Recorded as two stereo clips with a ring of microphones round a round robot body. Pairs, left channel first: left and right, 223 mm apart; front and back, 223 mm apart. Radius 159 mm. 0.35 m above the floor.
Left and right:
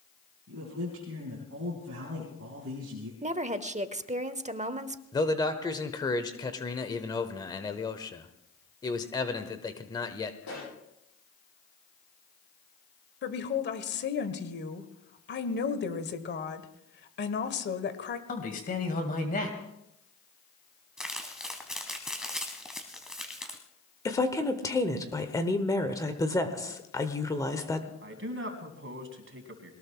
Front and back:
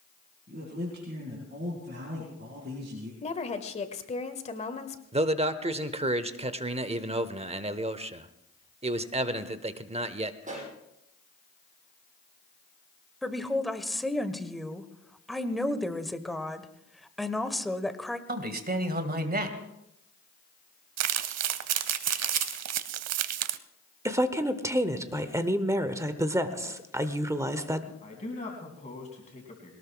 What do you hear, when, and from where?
0.5 s a man speaking: 125° right, 3.5 m
3.2 s a woman speaking: 50° right, 1.0 m
5.1 s a man speaking: 145° left, 0.9 m
10.4 s a pop: 125° left, 8 m
13.2 s a woman speaking: 90° left, 1.4 m
18.3 s a man speaking: 140° left, 2 m
21.0 s crumpling: straight behind, 0.6 m
24.1 s a woman speaking: 130° left, 1.0 m
28.0 s a man speaking: 65° right, 3 m